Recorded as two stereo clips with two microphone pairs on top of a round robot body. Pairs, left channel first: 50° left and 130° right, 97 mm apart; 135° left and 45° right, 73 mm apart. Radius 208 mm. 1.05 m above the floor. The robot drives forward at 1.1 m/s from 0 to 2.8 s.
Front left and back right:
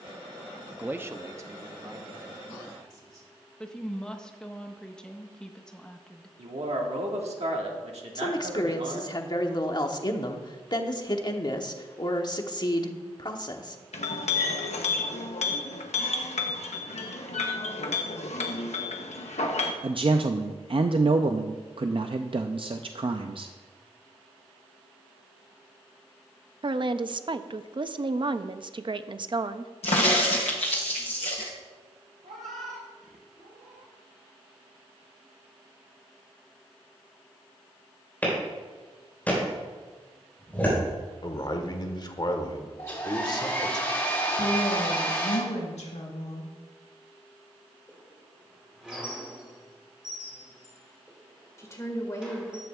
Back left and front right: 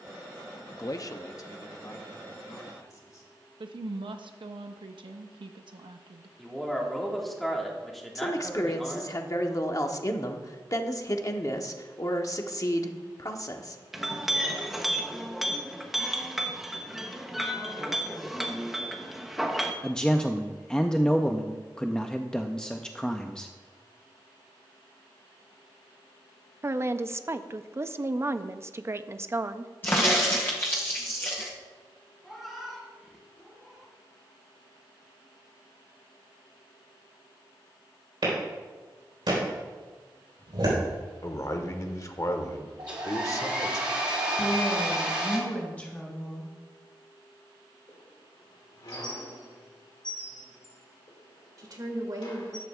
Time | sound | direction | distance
0.8 | a man speaking | 160° left | 0.7 m
3.6 | a woman speaking | 35° right | 0.8 m
6.4 | a man speaking | 140° right | 1.8 m
8.2 | a man speaking | 95° left | 1.1 m
13.9 | a clink | 40° left | 0.8 m
19.8 | a man speaking | 150° right | 0.7 m
26.6 | a woman speaking | 105° right | 0.6 m
29.8 | a crack | 65° left | 0.6 m
32.2 | a cat meowing | 145° right | 0.5 m
38.2 | a clap | 25° right | 4 m
41.2 | a man speaking | 95° left | 1.4 m
42.8 | a hair dryer | 10° right | 0.8 m
44.4 | a woman speaking | 60° left | 1.4 m
47.9 | a squeak | 150° left | 3 m
51.6 | a woman speaking | 15° right | 1.8 m